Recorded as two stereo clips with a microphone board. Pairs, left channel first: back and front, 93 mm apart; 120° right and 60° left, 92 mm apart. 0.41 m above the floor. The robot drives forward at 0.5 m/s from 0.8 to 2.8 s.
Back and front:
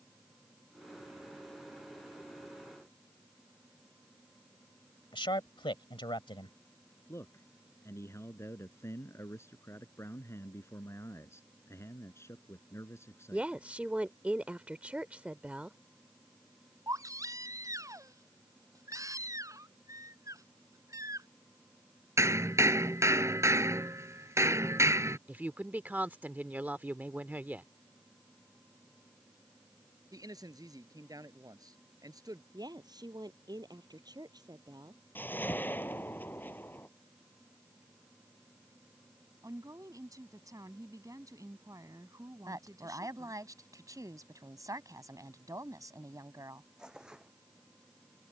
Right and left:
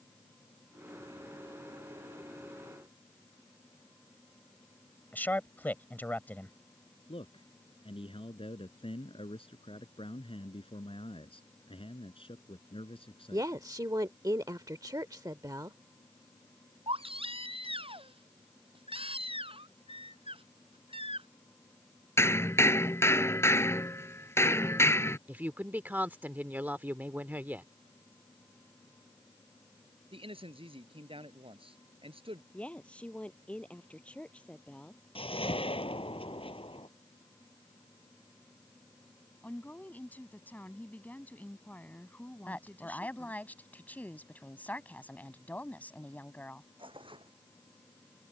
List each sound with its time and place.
5.1 s a man speaking: 170° left
7.1 s a man speaking: 120° right
13.3 s a woman speaking: 70° left
16.9 s a baby crying: 55° left
22.2 s hammering: 60° right
25.3 s a woman speaking: 30° left
30.1 s a man speaking: 45° left
32.5 s a woman speaking: 45° right
35.1 s a whoosh: 110° right
39.4 s a woman speaking: 50° right
42.5 s a woman speaking: 50° right
46.8 s tearing paper: 80° left